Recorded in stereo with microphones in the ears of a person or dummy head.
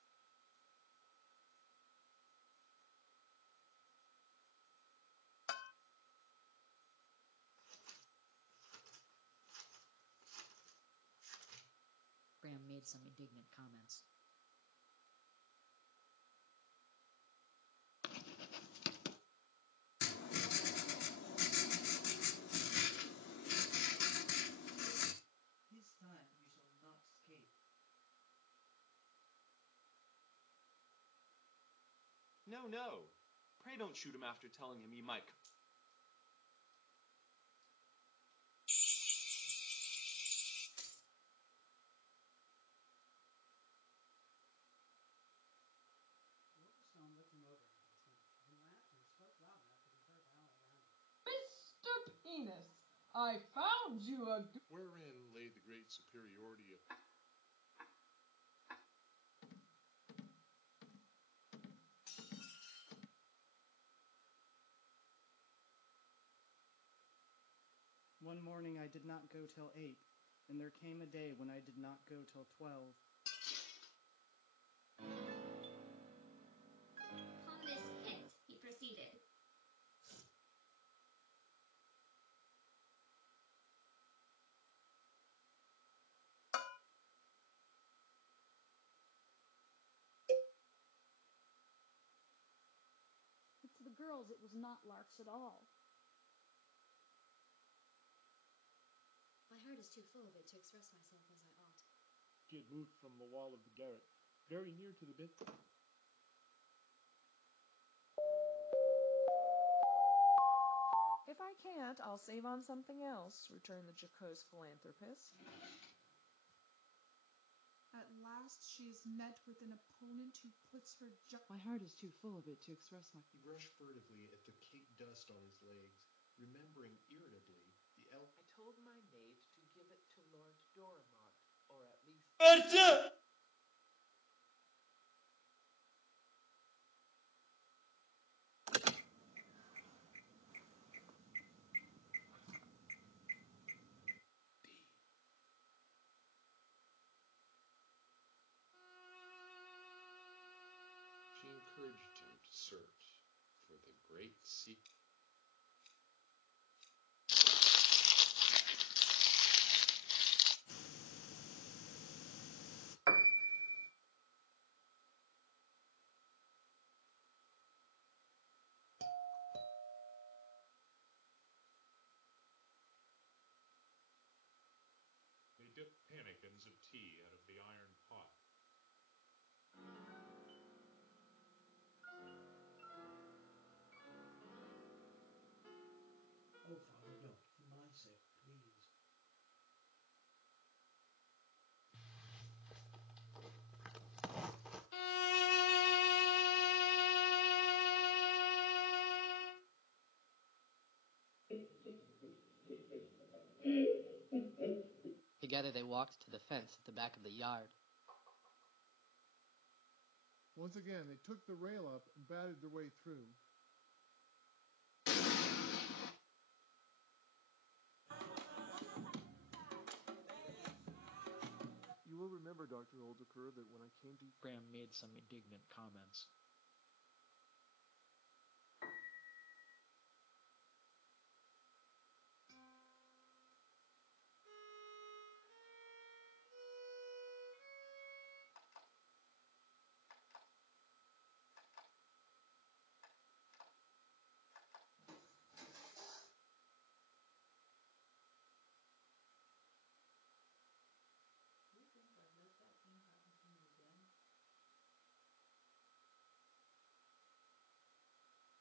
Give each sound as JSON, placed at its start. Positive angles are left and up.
{"t": 5.5, "sound": "a bell", "side_deg": 65, "distance_m": 0.6}
{"t": 7.6, "sound": "scissors", "side_deg": -85, "distance_m": 2.0}
{"t": 12.4, "sound": "a man speaking", "side_deg": -85, "distance_m": 0.9}
{"t": 18.0, "sound": "writing", "side_deg": 60, "distance_m": 1.2}
{"t": 20.0, "sound": "writing", "side_deg": 60, "distance_m": 1.4}
{"t": 25.7, "sound": "a man speaking", "side_deg": -50, "distance_m": 8.5}
{"t": 32.5, "sound": "a man speaking", "side_deg": 0, "distance_m": 1.9}
{"t": 35.4, "sound": "a pop", "side_deg": -30, "distance_m": 7.5}
{"t": 38.7, "sound": "a drill", "side_deg": 5, "distance_m": 1.0}
{"t": 40.8, "sound": "a dropped coin", "side_deg": -35, "distance_m": 3.0}
{"t": 46.5, "sound": "a man speaking", "side_deg": 65, "distance_m": 5.5}
{"t": 51.3, "sound": "a shout", "side_deg": -25, "distance_m": 0.5}
{"t": 54.7, "sound": "a man speaking", "side_deg": 0, "distance_m": 1.8}
{"t": 56.9, "sound": "ticking", "side_deg": -5, "distance_m": 1.9}
{"t": 59.4, "sound": "a rattle", "side_deg": 65, "distance_m": 0.8}
{"t": 62.1, "sound": "dishes clattering", "side_deg": 55, "distance_m": 7.5}
{"t": 68.2, "sound": "a man speaking", "side_deg": 50, "distance_m": 0.7}
{"t": 73.3, "sound": "dishes clattering", "side_deg": 65, "distance_m": 2.5}
{"t": 75.0, "sound": "a piano", "side_deg": -35, "distance_m": 0.5}
{"t": 77.3, "sound": "a woman speaking", "side_deg": -65, "distance_m": 7.5}
{"t": 80.0, "sound": "tearing paper", "side_deg": -85, "distance_m": 3.0}
{"t": 86.5, "sound": "a bell", "side_deg": 80, "distance_m": 0.9}
{"t": 90.3, "sound": "a cowbell", "side_deg": -45, "distance_m": 0.7}
{"t": 93.6, "sound": "a woman speaking", "side_deg": 25, "distance_m": 0.7}
{"t": 99.5, "sound": "a woman speaking", "side_deg": 60, "distance_m": 3.0}
{"t": 102.5, "sound": "a man speaking", "side_deg": -20, "distance_m": 1.2}
{"t": 105.4, "sound": "a squeak", "side_deg": -45, "distance_m": 0.9}
{"t": 108.2, "sound": "an alarm", "side_deg": 10, "distance_m": 0.5}
{"t": 111.3, "sound": "a woman speaking", "side_deg": 15, "distance_m": 0.7}
{"t": 115.3, "sound": "a drawer", "side_deg": 35, "distance_m": 7.5}
{"t": 117.9, "sound": "a woman speaking", "side_deg": -80, "distance_m": 1.0}
{"t": 121.5, "sound": "a woman speaking", "side_deg": -5, "distance_m": 0.6}
{"t": 123.3, "sound": "a man speaking", "side_deg": 50, "distance_m": 2.5}
{"t": 128.4, "sound": "a woman speaking", "side_deg": 5, "distance_m": 2.5}
{"t": 132.4, "sound": "a scream", "side_deg": 0, "distance_m": 1.0}
{"t": 138.7, "sound": "an alarm", "side_deg": -35, "distance_m": 0.5}
{"t": 144.6, "sound": "whispering", "side_deg": 45, "distance_m": 0.5}
{"t": 148.7, "sound": "a violin", "side_deg": 5, "distance_m": 1.5}
{"t": 151.3, "sound": "a man speaking", "side_deg": -50, "distance_m": 2.0}
{"t": 154.8, "sound": "scissors", "side_deg": -5, "distance_m": 5.0}
{"t": 157.3, "sound": "chopping", "side_deg": 30, "distance_m": 0.5}
{"t": 160.7, "sound": "a hiss", "side_deg": 70, "distance_m": 0.6}
{"t": 163.1, "sound": "a piano", "side_deg": -25, "distance_m": 1.0}
{"t": 169.0, "sound": "a doorbell", "side_deg": -90, "distance_m": 2.5}
{"t": 175.6, "sound": "a man speaking", "side_deg": -65, "distance_m": 2.5}
{"t": 179.7, "sound": "a piano", "side_deg": -15, "distance_m": 5.0}
{"t": 186.6, "sound": "a man speaking", "side_deg": -65, "distance_m": 7.5}
{"t": 191.9, "sound": "a zipper", "side_deg": -5, "distance_m": 1.5}
{"t": 194.9, "sound": "a violin", "side_deg": 60, "distance_m": 0.9}
{"t": 201.5, "sound": "laughter", "side_deg": 10, "distance_m": 0.6}
{"t": 205.4, "sound": "a man speaking", "side_deg": -25, "distance_m": 0.6}
{"t": 208.1, "sound": "tapping", "side_deg": -30, "distance_m": 5.5}
{"t": 210.6, "sound": "a man speaking", "side_deg": -65, "distance_m": 0.6}
{"t": 215.1, "sound": "an explosion", "side_deg": 65, "distance_m": 1.5}
{"t": 218.1, "sound": "singing", "side_deg": -60, "distance_m": 0.9}
{"t": 222.1, "sound": "a man speaking", "side_deg": -25, "distance_m": 0.6}
{"t": 224.4, "sound": "a man speaking", "side_deg": 5, "distance_m": 0.9}
{"t": 228.8, "sound": "a piano", "side_deg": 35, "distance_m": 1.4}
{"t": 232.5, "sound": "a guitar", "side_deg": -20, "distance_m": 9.5}
{"t": 234.4, "sound": "a violin", "side_deg": -75, "distance_m": 3.5}
{"t": 238.6, "sound": "an alarm clock", "side_deg": 65, "distance_m": 8.0}
{"t": 245.0, "sound": "crushing", "side_deg": -20, "distance_m": 6.5}
{"t": 251.7, "sound": "a woman speaking", "side_deg": 70, "distance_m": 7.0}